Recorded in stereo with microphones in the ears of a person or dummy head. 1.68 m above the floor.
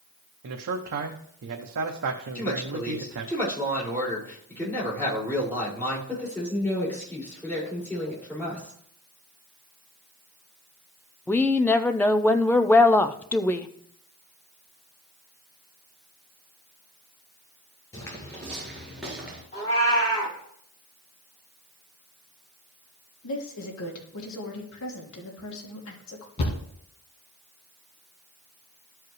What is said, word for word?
In a short time, he had the satisfaction too of much police, too much law and order. You could never have a real live mind. But this is no excuse for their concealing it from us. We never know when we're well off, do we? This is a good which is already present in the person who acts accordingly.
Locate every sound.
0.4 s a man speaking: 65° right (ahead or behind), 0.8 m
2.4 s a woman speaking: 15° left (ahead or behind), 5 m
6.1 s a woman speaking: 10° left (ahead or behind), 4.5 m
11.3 s a woman speaking: 10° left (ahead or behind), 0.5 m
17.9 s footsteps: 15° left (ahead or behind), 1.7 m; by 19.4 s 10° right (ahead or behind), 1.9 m
19.5 s a cat meowing: 35° left (ahead or behind), 4.5 m
23.2 s a woman speaking: 80° left, 2 m
26.4 s a thud: 35° left (ahead or behind), 1.9 m